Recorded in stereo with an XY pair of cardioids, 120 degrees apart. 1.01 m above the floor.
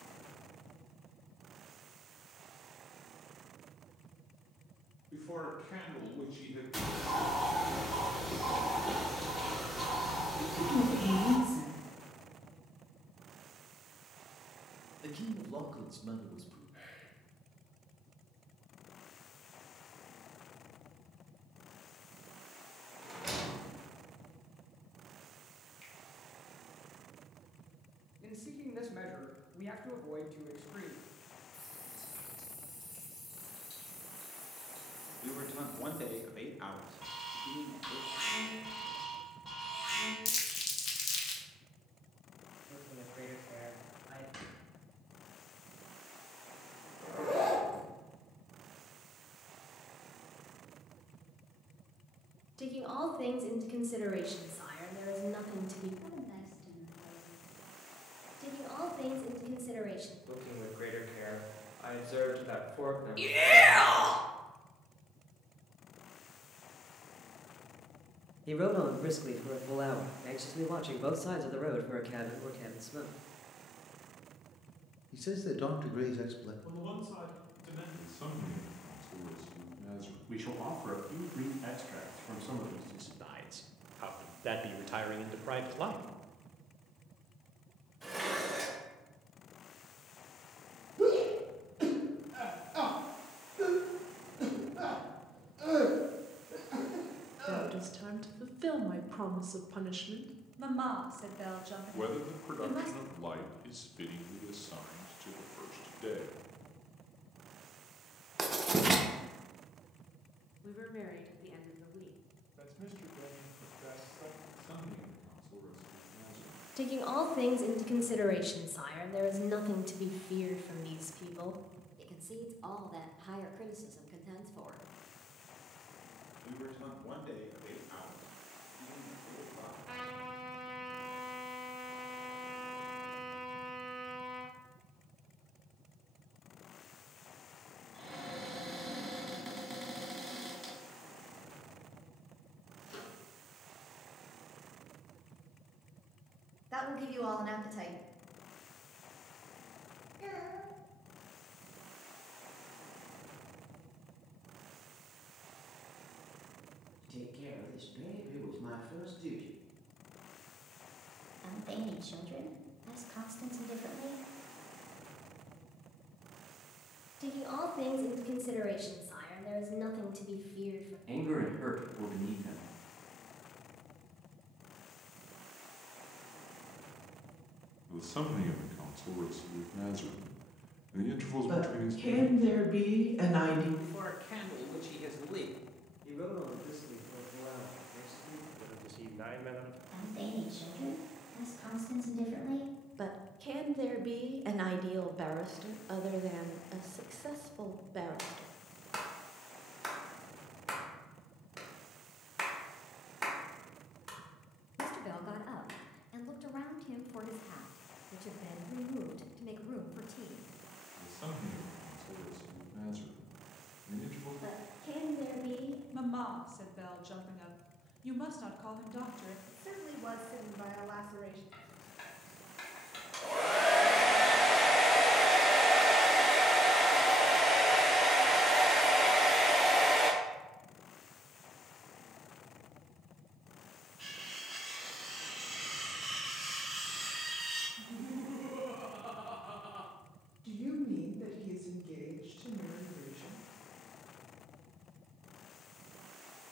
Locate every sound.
5.1 s a man speaking: 15° left, 1.1 m; by 6.6 s 75° left, 1.4 m
6.7 s a bird: 10° left, 1.1 m
10.4 s a woman speaking: straight ahead, 0.8 m
15.0 s a man speaking: 25° right, 0.9 m
16.7 s whispering: 15° left, 0.8 m
23.0 s a rattle: 15° right, 1.1 m
25.8 s a finger snap: 35° left, 1.2 m
28.2 s a man speaking: 20° left, 0.9 m
31.5 s a running tap: 55° left, 1.6 m
35.2 s a man speaking: 15° left, 0.7 m
37.0 s an alarm: 20° left, 1.6 m
40.2 s crumpling: 60° left, 0.7 m
42.7 s a man speaking: 20° right, 1.5 m
44.3 s snoring: 5° right, 2.0 m
47.0 s a zipper: 25° left, 1.4 m
52.6 s a woman speaking: 5° right, 0.8 m
56.0 s a woman speaking: 65° left, 1.5 m
58.4 s a woman speaking: 5° left, 0.9 m
60.3 s a man speaking: 65° left, 1.0 m
63.2 s a shout: 10° left, 0.7 m
68.5 s a man speaking: 10° left, 0.6 m
75.1 s a man speaking: 60° left, 0.5 m
76.6 s a man speaking: 70° left, 1.5 m
77.9 s a man speaking: 20° left, 1.7 m
80.3 s a man speaking: 15° right, 1.3 m
83.2 s a man speaking: 60° right, 0.5 m
88.0 s dishes clattering: 10° right, 0.6 m
91.0 s a shout: 25° right, 0.9 m
97.5 s a woman speaking: 35° right, 0.6 m
100.6 s a woman speaking: 40° right, 0.7 m
101.9 s a man speaking: 20° left, 0.6 m
108.4 s writing: 20° right, 0.5 m
110.6 s a woman speaking: 65° left, 0.7 m
112.6 s a man speaking: 20° right, 1.0 m
114.4 s a man speaking: 25° left, 1.8 m
116.8 s a woman speaking: 40° left, 0.5 m
122.0 s a woman speaking: 25° right, 0.6 m
126.4 s a man speaking: 70° left, 1.2 m
129.9 s a trumpet: 20° right, 1.3 m
137.9 s a cupboard door: 15° right, 1.4 m
142.9 s a microwave: 65° left, 1.1 m
146.7 s a woman speaking: 10° right, 1.1 m
150.2 s a child speaking: 15° left, 1.4 m
157.0 s a woman speaking: 15° right, 1.4 m
161.4 s a woman speaking: 30° right, 0.8 m
167.2 s a woman speaking: 30° left, 0.9 m
171.1 s a man speaking: 25° right, 1.0 m
177.9 s a man speaking: 10° left, 0.8 m
181.5 s a woman speaking: 10° left, 1.9 m
183.8 s a man speaking: 60° left, 0.8 m
186.0 s a man speaking: 45° left, 1.8 m
188.5 s a man speaking: 45° right, 0.5 m
189.9 s a woman speaking: 5° right, 1.5 m
193.0 s a woman speaking: 35° right, 0.6 m
198.2 s a clap: straight ahead, 1.1 m
204.8 s a woman speaking: 60° left, 0.6 m
211.0 s a man speaking: 5° left, 1.2 m
214.4 s a woman speaking: 30° left, 1.8 m
215.9 s a woman speaking: 20° left, 0.7 m
219.5 s a woman speaking: 50° right, 0.6 m
221.5 s writing: 60° left, 1.4 m
223.1 s a hair dryer: 5° left, 1.8 m
234.0 s cutlery clinking: 5° right, 1.7 m
237.8 s laughter: 20° right, 1.1 m
240.4 s a woman speaking: 10° right, 1.1 m